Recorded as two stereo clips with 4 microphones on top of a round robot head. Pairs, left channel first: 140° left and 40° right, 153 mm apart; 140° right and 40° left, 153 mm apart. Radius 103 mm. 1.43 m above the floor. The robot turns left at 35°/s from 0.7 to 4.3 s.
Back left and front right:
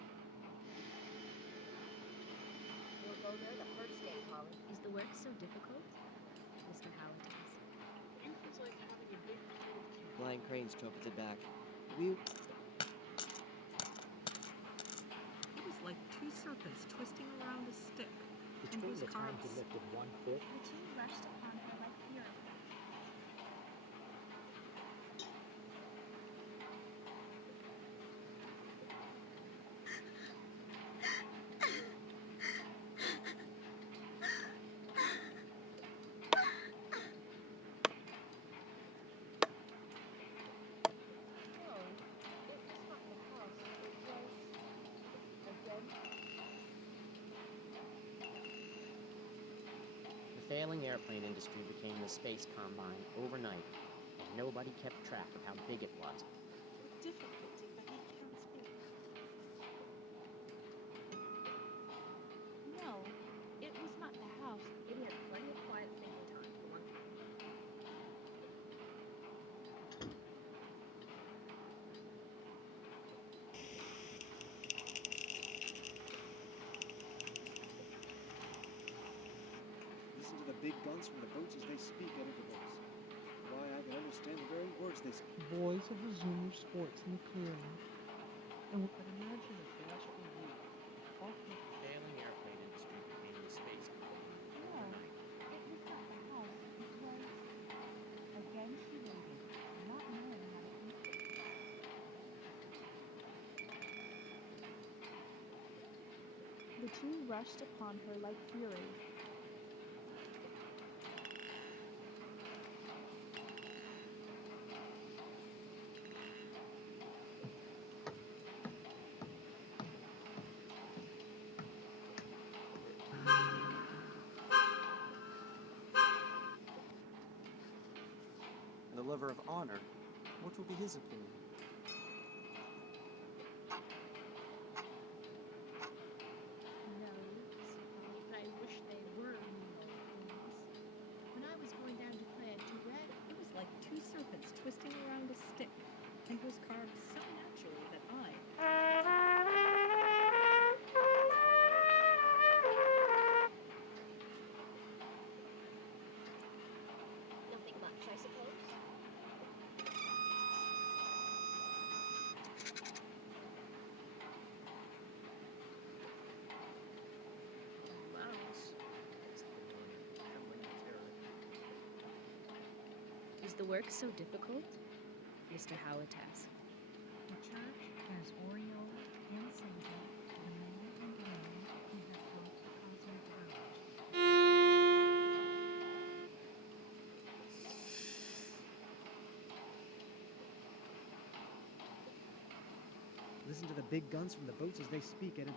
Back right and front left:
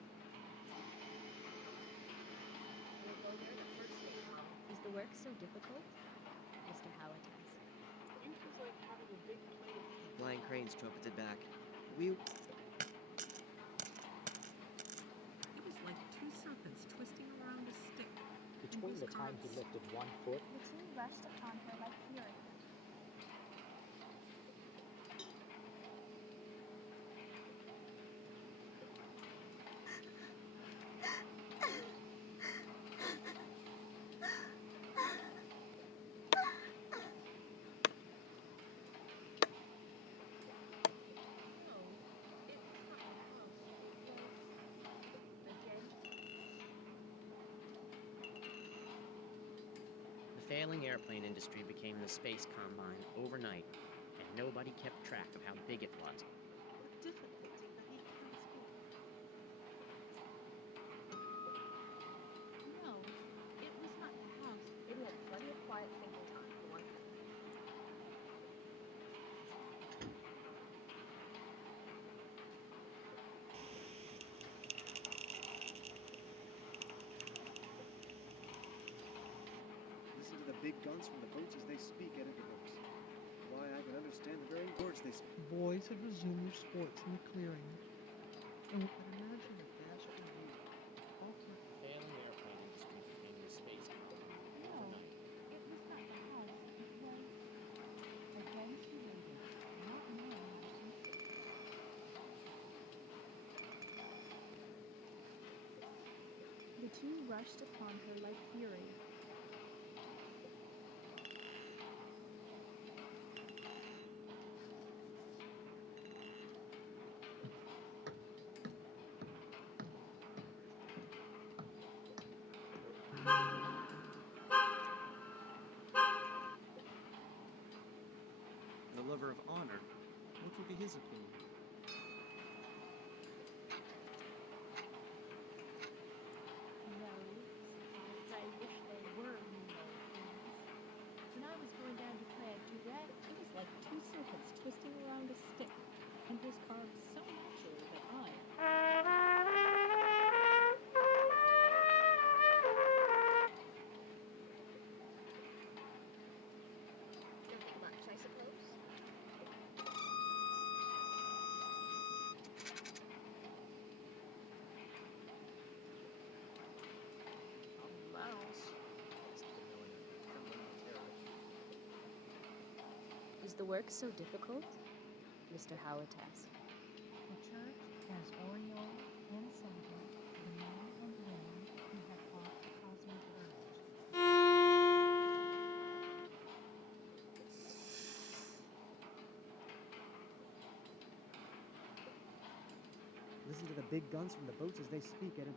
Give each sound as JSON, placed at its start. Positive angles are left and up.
{"t": 3.0, "sound": "a woman speaking", "azimuth_deg": 85}
{"t": 4.7, "sound": "a woman speaking", "azimuth_deg": 135}
{"t": 8.2, "sound": "a woman speaking", "azimuth_deg": 120}
{"t": 10.2, "sound": "a man speaking", "azimuth_deg": -165}
{"t": 12.3, "sound": "a dropped coin", "azimuth_deg": 80}
{"t": 15.6, "sound": "a woman speaking", "azimuth_deg": 50}
{"t": 18.6, "sound": "a man speaking", "azimuth_deg": -75}
{"t": 20.5, "sound": "a woman speaking", "azimuth_deg": -35}
{"t": 25.2, "sound": "a cowbell", "azimuth_deg": 125}
{"t": 29.9, "sound": "crying", "azimuth_deg": 150}
{"t": 36.3, "sound": "chopping", "azimuth_deg": -130}
{"t": 41.5, "sound": "a woman speaking", "azimuth_deg": 25}
{"t": 46.0, "sound": "a clink", "azimuth_deg": 170}
{"t": 50.4, "sound": "a man speaking", "azimuth_deg": -110}
{"t": 56.8, "sound": "a woman speaking", "azimuth_deg": -170}
{"t": 61.1, "sound": "a guitar", "azimuth_deg": -75}
{"t": 62.6, "sound": "a woman speaking", "azimuth_deg": -135}
{"t": 64.9, "sound": "a woman speaking", "azimuth_deg": -75}
{"t": 69.9, "sound": "a door slam", "azimuth_deg": 70}
{"t": 73.5, "sound": "a bell", "azimuth_deg": 95}
{"t": 80.1, "sound": "a man speaking", "azimuth_deg": -170}
{"t": 85.4, "sound": "a woman speaking", "azimuth_deg": -100}
{"t": 89.0, "sound": "a woman speaking", "azimuth_deg": -140}
{"t": 91.7, "sound": "a man speaking", "azimuth_deg": -15}
{"t": 94.5, "sound": "a woman speaking", "azimuth_deg": 0}
{"t": 101.0, "sound": "a clink", "azimuth_deg": -25}
{"t": 106.8, "sound": "a woman speaking", "azimuth_deg": 70}
{"t": 111.2, "sound": "a clink", "azimuth_deg": -5}
{"t": 117.4, "sound": "footsteps", "azimuth_deg": 45}
{"t": 123.1, "sound": "a car horn", "azimuth_deg": 140}
{"t": 128.9, "sound": "a man speaking", "azimuth_deg": 25}
{"t": 131.9, "sound": "a bell", "azimuth_deg": 65}
{"t": 133.7, "sound": "ticking", "azimuth_deg": 30}
{"t": 136.8, "sound": "a woman speaking", "azimuth_deg": 120}
{"t": 143.3, "sound": "a woman speaking", "azimuth_deg": 100}
{"t": 148.6, "sound": "a trumpet", "azimuth_deg": 180}
{"t": 157.5, "sound": "a woman speaking", "azimuth_deg": 5}
{"t": 159.8, "sound": "a violin", "azimuth_deg": -80}
{"t": 162.4, "sound": "a rattle", "azimuth_deg": 130}
{"t": 167.8, "sound": "a man speaking", "azimuth_deg": -70}
{"t": 173.4, "sound": "a woman speaking", "azimuth_deg": -25}
{"t": 177.3, "sound": "a woman speaking", "azimuth_deg": 150}
{"t": 184.1, "sound": "a violin", "azimuth_deg": -65}
{"t": 187.5, "sound": "a hiss", "azimuth_deg": 55}
{"t": 193.4, "sound": "a man speaking", "azimuth_deg": 115}